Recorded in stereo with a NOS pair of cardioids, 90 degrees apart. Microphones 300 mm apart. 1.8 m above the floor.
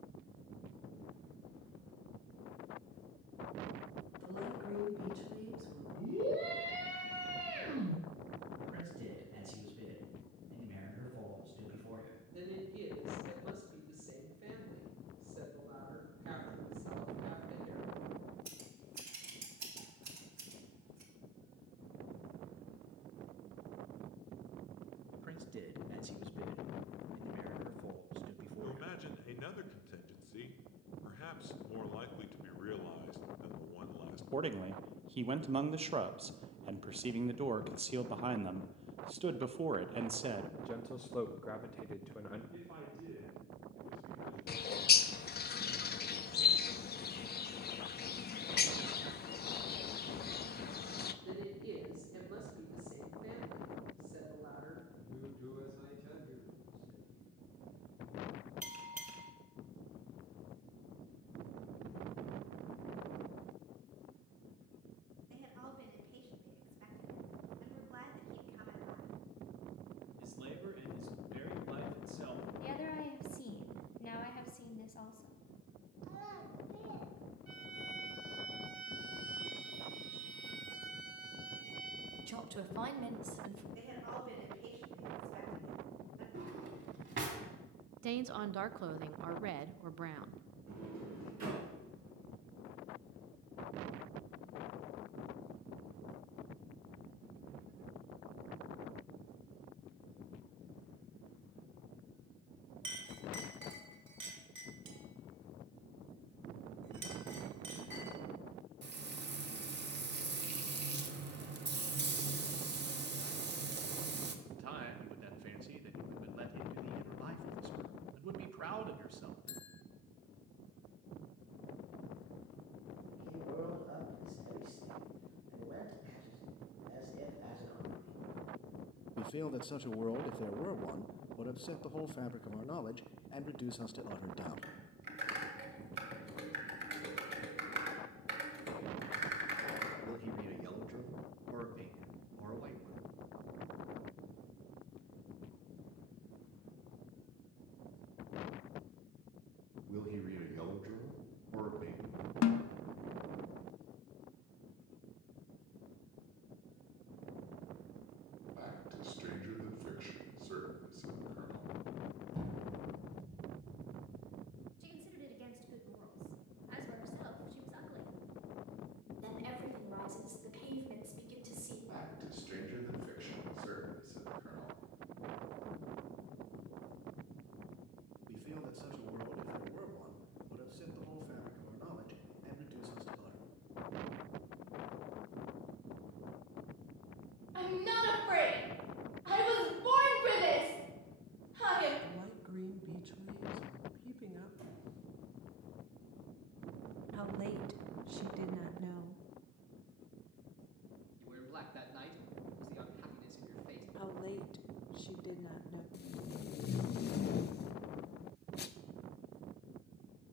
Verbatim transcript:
The light green beach waves were... Prince did as he was bid, and he married her foal stood before him. Then it is, it must be the same family, said the latter, after himself half a year. Prince did as he was bid, and the married her foal stood before him. Imagine another contingency, perhaps more likely to be realized than the one last. Accordingly, he went among the shrubs, and perceiving the door concealed behind them, stood before it and said, a gentle slope gravitated to an un- If I did, it was Then it is, it must be the same family, said the latter. You do as I tell you, said he. They had all been impatiently expecting him, and were glad that he had come at last. His labor and his very life itself. The other I have seen, now I have seen this also. Chopped to a fine mince, and they had all been impatiently expecting him. Stains on dark clothing are red or brown. Proud of yourself. He whirled up his heavy sleeve and went at it as if as an army. We feel that such a world, if there were one, would upset the whole fabric of our knowledge and reduce us to utter doubt. Will he read a yellow journal, or a pink, or a white one? Will he read a yellow journal or a pink? Fact is stranger than fiction, sir, said the colonel. She considered it against good morals. As for herself, she was ugly. Then everything rises, the pavements begin to see. Fact is stranger than fiction, sir, said the colonel. We feel that such a world, if there were one, would upset the whole fabric of our knowledge and reduce us to utter. I'm not afraid! I was born for this! I am... Light green beach waves are peeping up. How late, she did not know. You were in black that night. It was the unhappiness of your fate. How late, she did not know.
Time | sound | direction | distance
4.2 | a woman speaking | 55° right | 5.5 m
6.0 | a scream | 50° right | 4.5 m
8.6 | a man speaking | 55° right | 5.5 m
12.3 | a woman speaking | 50° right | 3 m
18.4 | scissors | 65° right | 2.5 m
25.1 | a man speaking | 40° right | 1.1 m
28.6 | a man speaking | 60° left | 1.0 m
34.3 | a man speaking | 20° right | 0.6 m
40.6 | a man speaking | 5° left | 0.6 m
42.5 | a man speaking | 50° right | 2.5 m
44.5 | a bird | 30° left | 0.6 m
51.2 | a woman speaking | 45° right | 2.5 m
55.0 | a man speaking | 55° right | 5.5 m
58.6 | a bell | 25° right | 1.6 m
65.3 | a woman speaking | 65° right | 3 m
70.2 | a man speaking | 65° right | 1.9 m
72.6 | a woman speaking | 30° left | 1.2 m
76.0 | a child speaking | 45° right | 2 m
77.5 | a violin | 55° right | 1.8 m
82.3 | a woman speaking | 65° right | 1.3 m
83.8 | a woman speaking | 60° right | 6 m
86.3 | a drawer | 40° right | 3 m
88.0 | a woman speaking | 65° right | 0.5 m
90.7 | a sliding door | 60° right | 5.5 m
102.8 | a clink | 45° right | 2.5 m
108.8 | frying | 35° right | 1.2 m
114.5 | a man speaking | 55° right | 1.4 m
119.5 | a bell | 65° left | 0.7 m
123.1 | a man speaking | 45° right | 2.5 m
129.2 | a man speaking | 15° left | 0.6 m
134.6 | typing on a keyboard | 35° right | 2.5 m
140.0 | a man speaking | 65° right | 1.7 m
149.9 | a man speaking | 70° right | 1.2 m
152.4 | a snare drum | 65° left | 0.8 m
158.6 | a man speaking | 60° right | 4 m
162.3 | an explosion | 15° right | 1.5 m
164.8 | a woman speaking | 65° right | 2.5 m
169.2 | a woman speaking | 55° right | 4 m
171.9 | a man speaking | 60° right | 4 m
178.3 | a man speaking | 55° right | 2.5 m
187.6 | a shout | 35° right | 2 m
192.0 | a woman speaking | 15° right | 1.6 m
194.6 | a squeak | 65° right | 4 m
197.1 | a woman speaking | 65° right | 0.8 m
201.2 | a man speaking | 55° right | 2 m
203.9 | a woman speaking | 15° left | 0.9 m
205.9 | tape being pulled | 35° left | 0.5 m